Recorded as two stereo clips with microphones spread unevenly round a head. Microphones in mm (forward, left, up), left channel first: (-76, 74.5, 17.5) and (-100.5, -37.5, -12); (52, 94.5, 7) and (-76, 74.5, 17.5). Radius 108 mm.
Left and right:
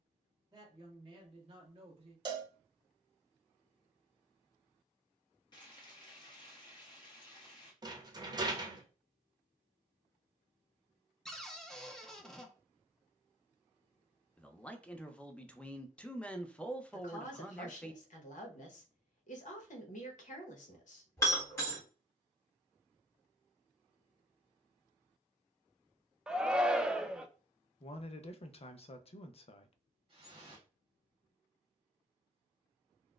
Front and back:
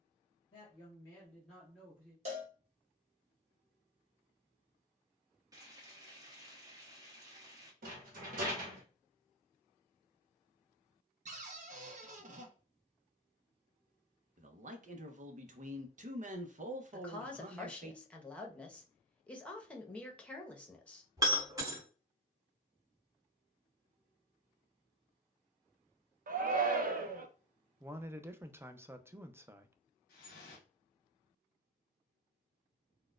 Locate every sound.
0.5 s a woman speaking: 45° right, 1.2 m; by 2.1 s 90° right, 1.3 m
2.2 s a cowbell: 130° right, 0.7 m
5.5 s frying: 125° left, 1.3 m
7.8 s a rattle: 145° right, 1.0 m
11.2 s a cupboard door: 175° left, 0.8 m
14.4 s a man speaking: 160° left, 0.7 m
16.9 s a woman speaking: 90° left, 1.1 m
21.2 s breaking glass: 135° left, 2 m
26.3 s a shout: 175° left, 0.7 m
27.8 s a man speaking: 115° left, 0.6 m
30.1 s dripping: 35° right, 1.0 m